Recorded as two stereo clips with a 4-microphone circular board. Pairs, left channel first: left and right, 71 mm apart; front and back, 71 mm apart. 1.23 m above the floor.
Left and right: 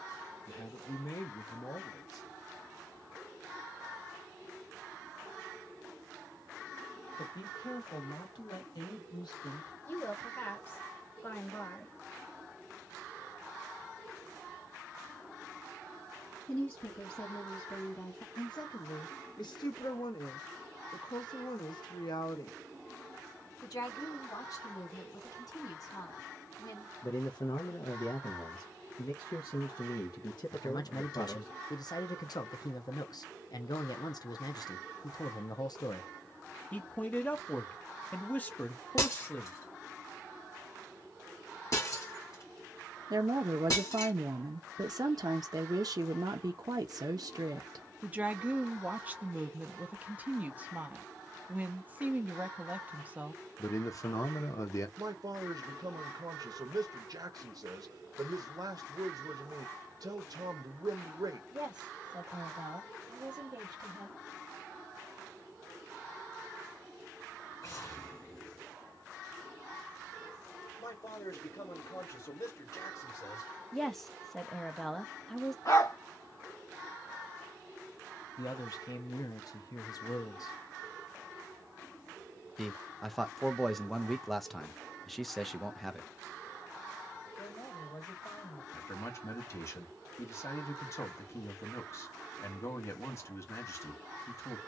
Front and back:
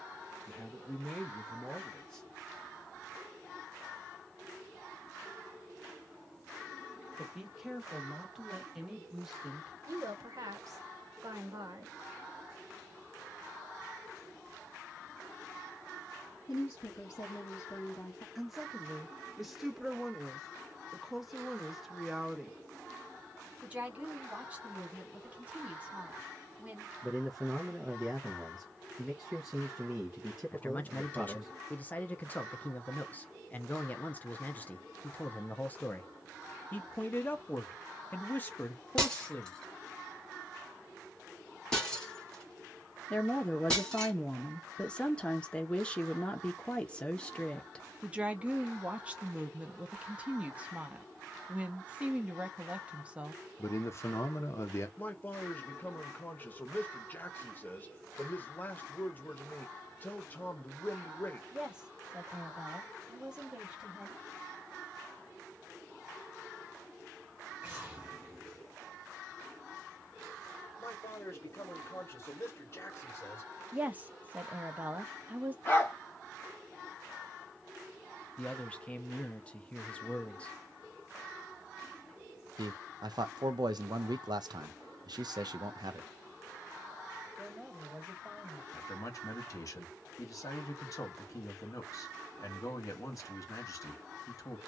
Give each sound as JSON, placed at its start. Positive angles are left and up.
{"t": 0.5, "sound": "a man speaking", "azimuth_deg": 85, "distance_m": 0.7}
{"t": 7.2, "sound": "a woman speaking", "azimuth_deg": 95, "distance_m": 1.2}
{"t": 9.9, "sound": "a woman speaking", "azimuth_deg": 145, "distance_m": 1.0}
{"t": 16.5, "sound": "a woman speaking", "azimuth_deg": 35, "distance_m": 1.1}
{"t": 18.4, "sound": "a woman speaking", "azimuth_deg": 95, "distance_m": 1.0}
{"t": 23.6, "sound": "a woman speaking", "azimuth_deg": 110, "distance_m": 1.7}
{"t": 27.0, "sound": "a man speaking", "azimuth_deg": 100, "distance_m": 0.7}
{"t": 30.5, "sound": "a man speaking", "azimuth_deg": 70, "distance_m": 0.5}
{"t": 36.7, "sound": "a man speaking", "azimuth_deg": 40, "distance_m": 0.5}
{"t": 39.0, "sound": "breaking glass", "azimuth_deg": 75, "distance_m": 1.8}
{"t": 43.1, "sound": "a woman speaking", "azimuth_deg": -70, "distance_m": 0.6}
{"t": 48.0, "sound": "a woman speaking", "azimuth_deg": -130, "distance_m": 0.6}
{"t": 53.6, "sound": "a man speaking", "azimuth_deg": 50, "distance_m": 0.8}
{"t": 55.0, "sound": "a man speaking", "azimuth_deg": -60, "distance_m": 0.8}
{"t": 61.5, "sound": "a woman speaking", "azimuth_deg": -100, "distance_m": 1.2}
{"t": 67.6, "sound": "an explosion", "azimuth_deg": 115, "distance_m": 1.7}
{"t": 70.8, "sound": "a man speaking", "azimuth_deg": 55, "distance_m": 1.4}
{"t": 73.7, "sound": "a woman speaking", "azimuth_deg": 170, "distance_m": 0.5}
{"t": 75.7, "sound": "a dog barking", "azimuth_deg": 60, "distance_m": 1.5}
{"t": 78.4, "sound": "a man speaking", "azimuth_deg": 75, "distance_m": 0.6}
{"t": 82.6, "sound": "a man speaking", "azimuth_deg": 175, "distance_m": 0.6}
{"t": 87.4, "sound": "a woman speaking", "azimuth_deg": 110, "distance_m": 1.6}
{"t": 88.7, "sound": "a man speaking", "azimuth_deg": 40, "distance_m": 1.2}